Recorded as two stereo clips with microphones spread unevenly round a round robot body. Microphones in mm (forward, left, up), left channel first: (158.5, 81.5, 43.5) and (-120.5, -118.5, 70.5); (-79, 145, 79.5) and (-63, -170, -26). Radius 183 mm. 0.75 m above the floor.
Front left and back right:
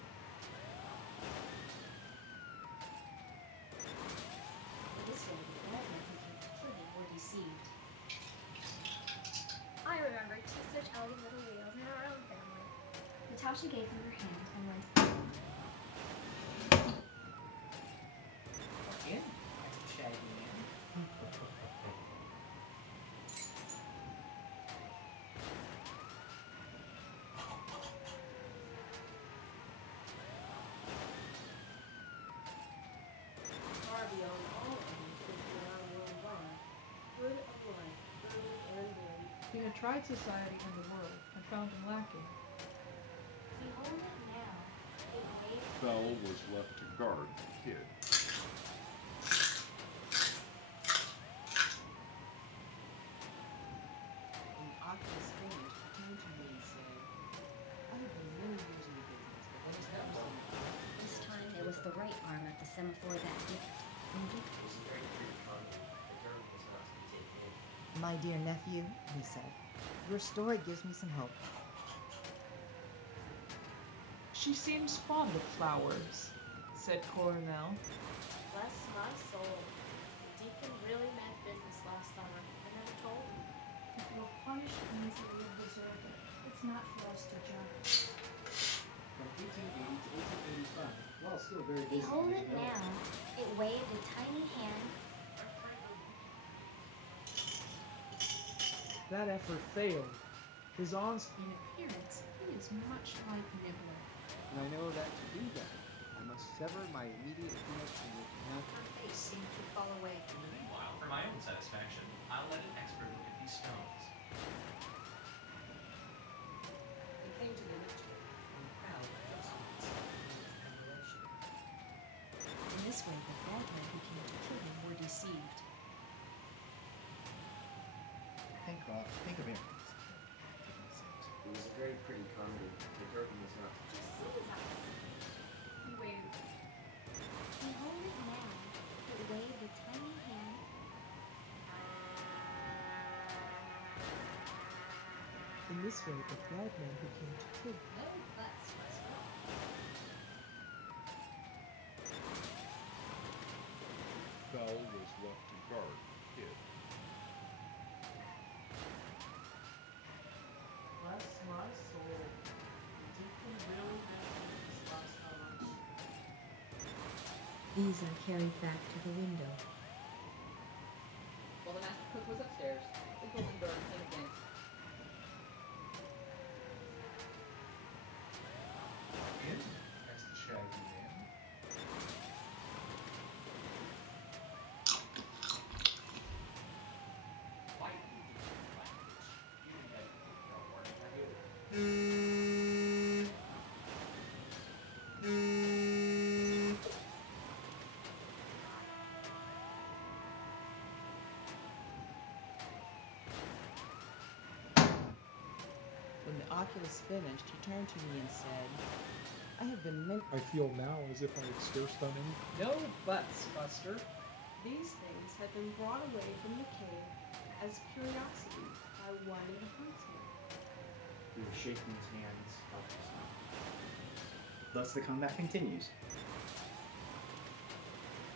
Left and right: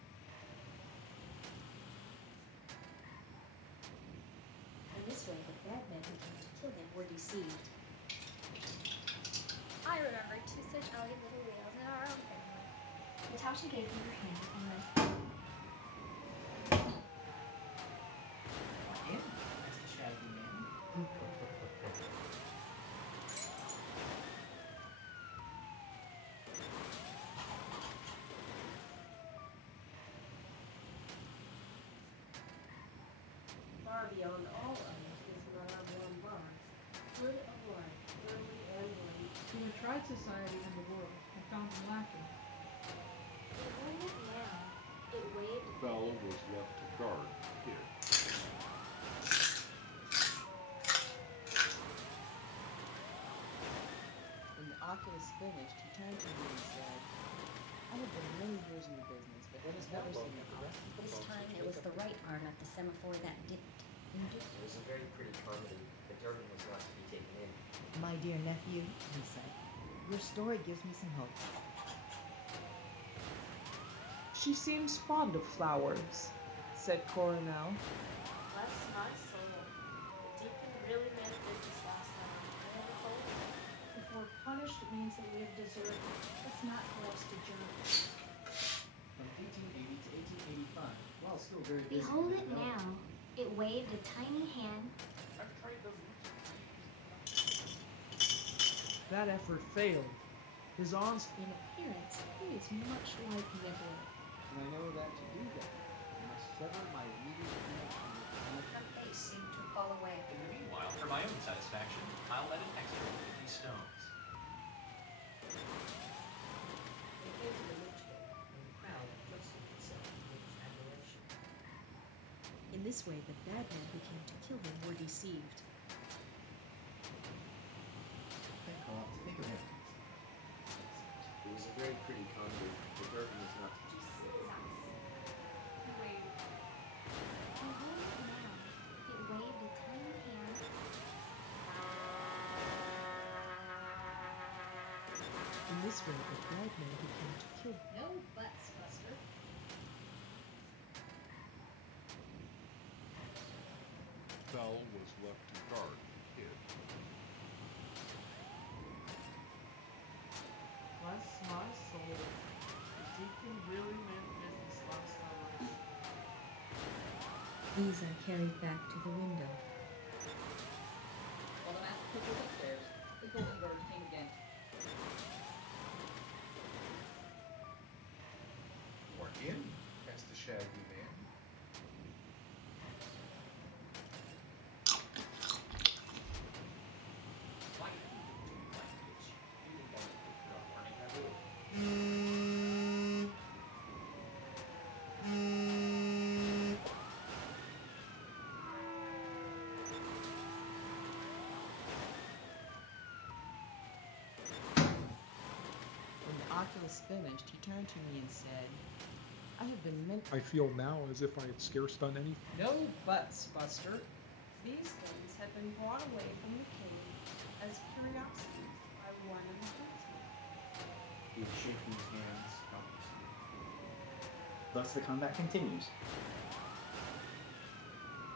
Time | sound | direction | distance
4.9 | a woman speaking | 170° left | 6 m
8.1 | a crack | straight behind | 5 m
9.8 | a woman speaking | 90° left | 1.2 m
13.3 | a woman speaking | 70° left | 4.5 m
15.0 | a door slam | 10° right | 0.8 m
18.8 | a man speaking | 65° left | 4 m
20.9 | laughter | 155° right | 3.5 m
23.3 | keys jangling | 165° right | 2 m
27.3 | a zipper | 125° left | 3.5 m
33.9 | a woman speaking | 75° left | 3 m
39.5 | a woman speaking | 25° left | 1.0 m
43.6 | a woman speaking | 150° right | 5 m
45.8 | a man speaking | 10° right | 0.8 m
48.0 | chewing | 85° left | 1.7 m
54.6 | a woman speaking | 175° right | 1.1 m
59.6 | a man speaking | 150° right | 1.9 m
61.0 | a woman speaking | 65° left | 1.2 m
64.5 | a man speaking | straight behind | 5.5 m
67.9 | a man speaking | 5° right | 0.6 m
71.4 | a zipper | 165° right | 5 m
74.3 | a woman speaking | 145° right | 0.9 m
78.5 | a woman speaking | 65° left | 2.5 m
84.0 | a woman speaking | 175° right | 4.5 m
87.8 | a splash | 30° left | 2.5 m
89.2 | a man speaking | 60° left | 1.4 m
91.9 | a woman speaking | 125° right | 1.5 m
95.4 | a man speaking | 165° right | 4 m
97.3 | a clink | 150° left | 0.7 m
99.1 | a woman speaking | 100° left | 0.6 m
101.4 | a woman speaking | 135° right | 1.0 m
104.5 | a man speaking | 35° right | 0.6 m
108.7 | a woman speaking | 80° left | 3.5 m
110.3 | a man speaking | 165° right | 4 m
117.2 | a man speaking | 35° left | 4 m
122.7 | a woman speaking | 120° right | 0.7 m
128.7 | a man speaking | 25° right | 1.2 m
131.4 | a man speaking | 160° left | 2.5 m
133.9 | a woman speaking | 80° left | 3.5 m
137.6 | a woman speaking | 35° left | 1.2 m
141.7 | a trumpet | straight behind | 1.5 m
145.7 | a woman speaking | 135° left | 0.6 m
147.9 | a woman speaking | 145° right | 3.5 m
154.5 | a man speaking | 75° left | 0.6 m
161.0 | a woman speaking | 165° left | 5.5 m
165.6 | a snare drum | straight behind | 4 m
167.8 | a woman speaking | 95° right | 1.0 m
171.7 | a man speaking | 115° left | 1.8 m
173.4 | a cough | 65° left | 4.5 m
179.1 | a man speaking | 175° right | 2.5 m
184.9 | chewing | 95° right | 0.7 m
187.7 | a man speaking | straight behind | 5 m
191.7 | a phone buzzing | 35° left | 1.2 m
196.8 | a whoosh | 75° left | 4 m
198.6 | a trumpet | 150° right | 4.5 m
204.8 | a door slam | 25° left | 0.9 m
206.2 | a woman speaking | 60° left | 0.7 m
210.3 | a man speaking | 155° left | 0.6 m
212.5 | a woman speaking | 120° left | 1.3 m
214.6 | a woman speaking | 60° left | 1.8 m
221.3 | a man speaking | 130° left | 1.8 m
224.7 | a man speaking | 165° right | 0.9 m